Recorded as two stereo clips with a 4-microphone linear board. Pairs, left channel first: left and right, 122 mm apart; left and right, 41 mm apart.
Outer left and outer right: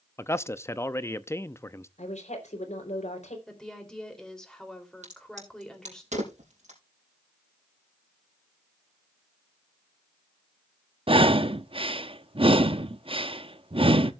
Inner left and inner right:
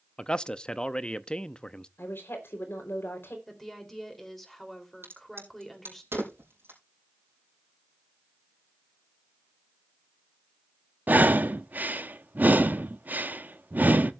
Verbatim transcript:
Augustus had already obtained for him. I wish Hepsy would not load our tape. That the idea is, however, correctly understood.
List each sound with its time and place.
0.2 s a man speaking: 20° left (ahead or behind), 0.6 m
2.0 s a woman speaking: 75° left (ahead or behind), 3.5 m
3.5 s a woman speaking: 5° left (ahead or behind), 3 m
5.0 s a crack: 75° right (ahead or behind), 4.5 m
11.1 s breathing: 45° right (ahead or behind), 0.7 m